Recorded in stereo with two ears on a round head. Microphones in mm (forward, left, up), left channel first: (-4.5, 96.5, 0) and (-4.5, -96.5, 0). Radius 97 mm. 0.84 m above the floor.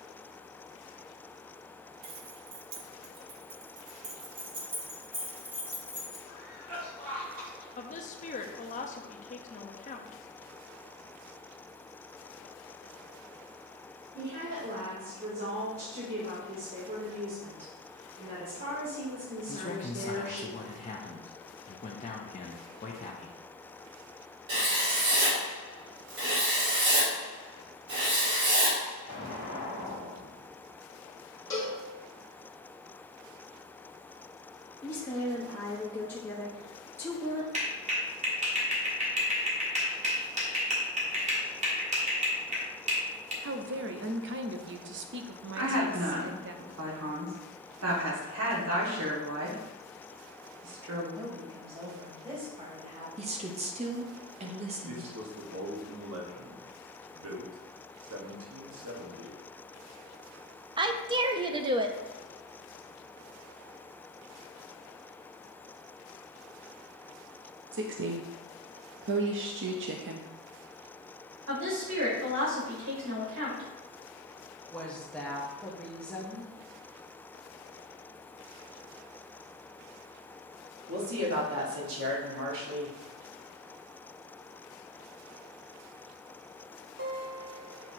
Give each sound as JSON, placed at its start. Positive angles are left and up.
{"t": 2.0, "sound": "keys jangling", "side_deg": -80, "distance_m": 0.9}
{"t": 6.3, "sound": "a cough", "side_deg": -60, "distance_m": 2.5}
{"t": 7.8, "sound": "a woman speaking", "side_deg": 35, "distance_m": 0.8}
{"t": 14.2, "sound": "a woman speaking", "side_deg": -50, "distance_m": 2.5}
{"t": 19.5, "sound": "a man speaking", "side_deg": 30, "distance_m": 0.7}
{"t": 24.5, "sound": "writing", "side_deg": -50, "distance_m": 3.0}
{"t": 29.1, "sound": "an explosion", "side_deg": -45, "distance_m": 2.5}
{"t": 31.5, "sound": "a cowbell", "side_deg": 15, "distance_m": 2.0}
{"t": 34.8, "sound": "a woman speaking", "side_deg": 10, "distance_m": 1.1}
{"t": 37.5, "sound": "a clap", "side_deg": -30, "distance_m": 1.7}
{"t": 43.4, "sound": "a woman speaking", "side_deg": -50, "distance_m": 0.7}
{"t": 45.5, "sound": "a woman speaking", "side_deg": -70, "distance_m": 2.0}
{"t": 51.1, "sound": "a woman speaking", "side_deg": -25, "distance_m": 2.0}
{"t": 53.2, "sound": "a woman speaking", "side_deg": -30, "distance_m": 0.9}
{"t": 54.8, "sound": "a man speaking", "side_deg": -65, "distance_m": 1.3}
{"t": 60.8, "sound": "a woman speaking", "side_deg": -20, "distance_m": 0.6}
{"t": 67.7, "sound": "a woman speaking", "side_deg": -55, "distance_m": 0.6}
{"t": 71.5, "sound": "a woman speaking", "side_deg": -80, "distance_m": 3.0}
{"t": 74.7, "sound": "a woman speaking", "side_deg": 5, "distance_m": 1.2}
{"t": 80.9, "sound": "a woman speaking", "side_deg": -60, "distance_m": 1.8}
{"t": 87.0, "sound": "a guitar", "side_deg": -55, "distance_m": 1.0}